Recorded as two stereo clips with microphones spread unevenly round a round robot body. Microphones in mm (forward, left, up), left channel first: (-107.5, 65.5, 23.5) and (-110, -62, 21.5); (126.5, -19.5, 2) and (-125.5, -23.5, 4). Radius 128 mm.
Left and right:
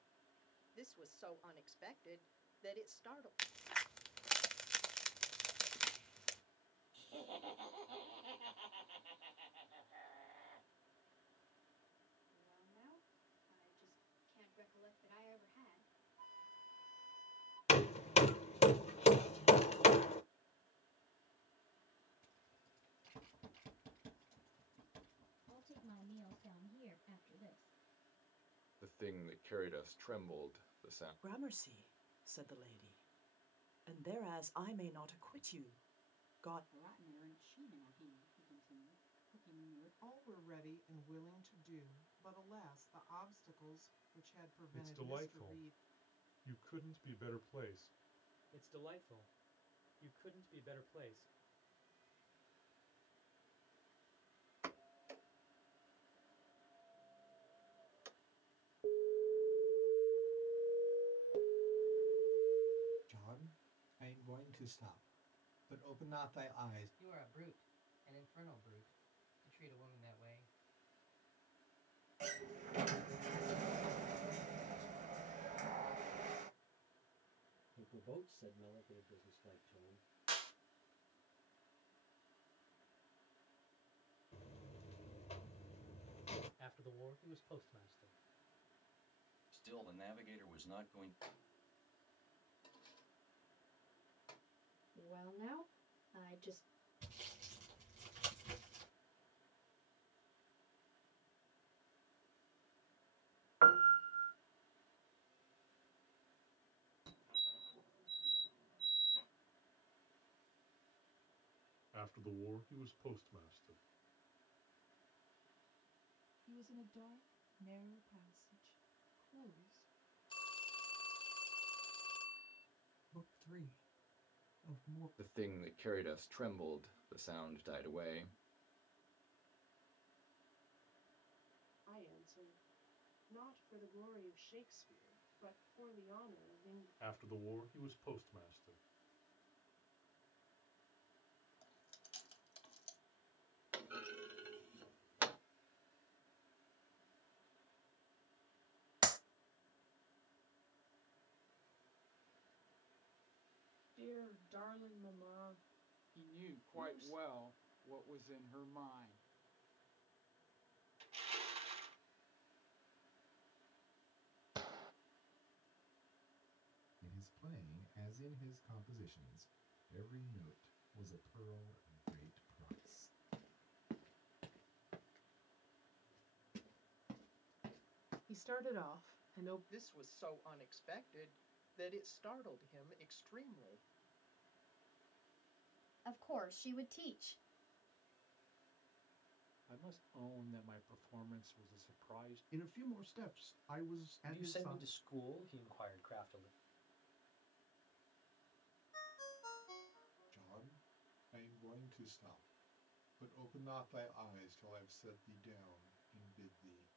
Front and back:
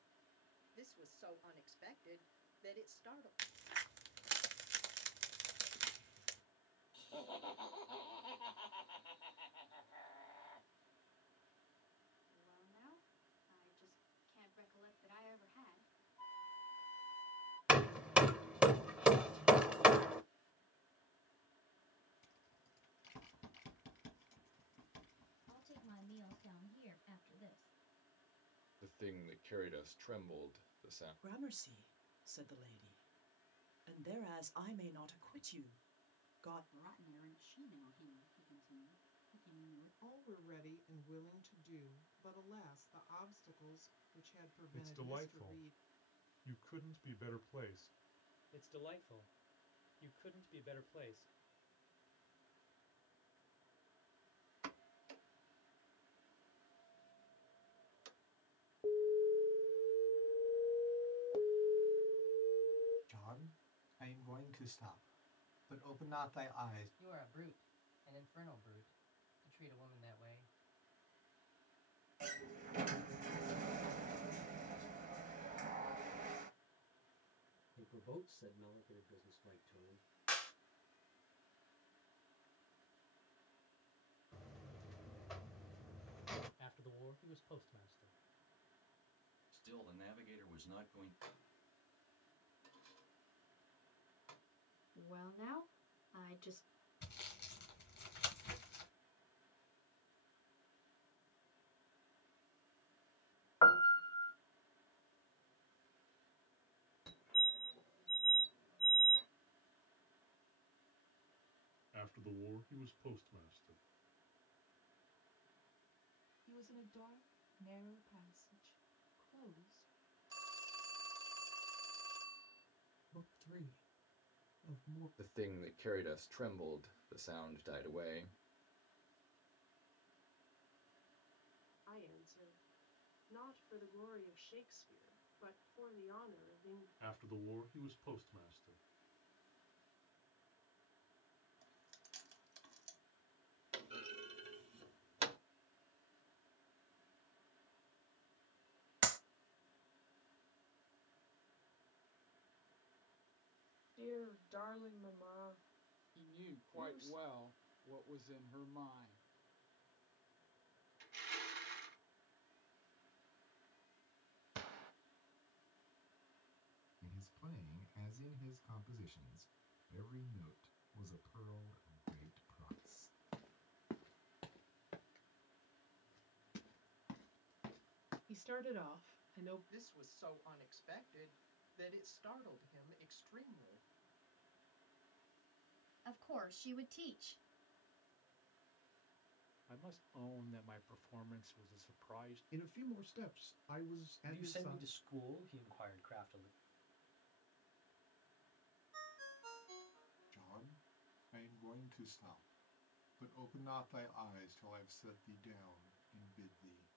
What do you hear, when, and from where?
0.8 s a woman speaking: 170° right, 1.0 m
3.4 s a crack: 175° left, 0.7 m
6.9 s laughter: 70° right, 2.5 m
12.3 s a woman speaking: 55° right, 3 m
16.2 s a flute: 75° right, 3 m
17.7 s hammering: 95° left, 0.6 m
22.2 s a rattle: 45° right, 3 m
25.5 s a woman speaking: 35° right, 2.5 m
28.8 s a man speaking: 145° right, 1.1 m
31.2 s a woman speaking: 155° right, 1.1 m
36.7 s a woman speaking: 45° right, 3 m
40.0 s a woman speaking: 10° left, 1.2 m
44.7 s a man speaking: 60° left, 0.9 m
48.5 s a man speaking: 40° right, 0.9 m
54.6 s a pop: 160° right, 0.7 m
58.8 s an alarm: 70° right, 1.0 m
63.1 s a man speaking: 85° right, 2.5 m
67.0 s a man speaking: 65° right, 3.5 m
72.2 s a sliding door: 120° right, 0.6 m
77.8 s a man speaking: 45° right, 2 m
80.3 s a clap: 80° right, 1.5 m
84.3 s a buzzer: 90° left, 0.6 m
86.6 s a man speaking: 15° right, 1.3 m
89.5 s a man speaking: 175° right, 2 m
91.2 s a microwave: 140° left, 1.7 m
95.0 s a woman speaking: 45° right, 3 m
97.0 s sawing: 50° right, 2 m
103.6 s a piano: 75° right, 0.6 m
107.1 s a fire alarm: 85° right, 2 m
111.9 s a man speaking: 135° right, 2 m
116.5 s a woman speaking: 70° right, 3 m
120.3 s a phone ringing: 110° left, 0.8 m
123.1 s a man speaking: 25° left, 1.1 m
125.2 s a man speaking: 125° right, 0.9 m
131.9 s a woman speaking: 65° right, 3 m
137.0 s a man speaking: 155° left, 2.5 m
141.6 s chewing: 130° left, 1.4 m
143.7 s a clunk: 145° right, 1.0 m
149.0 s a clap: 145° right, 1.3 m
154.0 s a woman speaking: 70° right, 2 m
156.2 s a woman speaking: 135° right, 1.0 m
161.0 s crushing: 130° right, 1.2 m
164.6 s a gunshot: 150° right, 0.7 m
167.0 s a man speaking: 70° right, 3.5 m
172.1 s footsteps: 120° right, 1.2 m; by 178.2 s 40° right, 3 m
178.3 s a woman speaking: 135° right, 1.2 m
179.7 s a woman speaking: 170° left, 1.8 m
186.1 s a woman speaking: 165° left, 2 m
189.7 s a man speaking: 90° right, 0.9 m
192.5 s a man speaking: straight ahead, 1.3 m
194.3 s a man speaking: 130° left, 1.9 m
198.9 s a ringtone: 150° left, 1.7 m
200.3 s a man speaking: 50° right, 2.5 m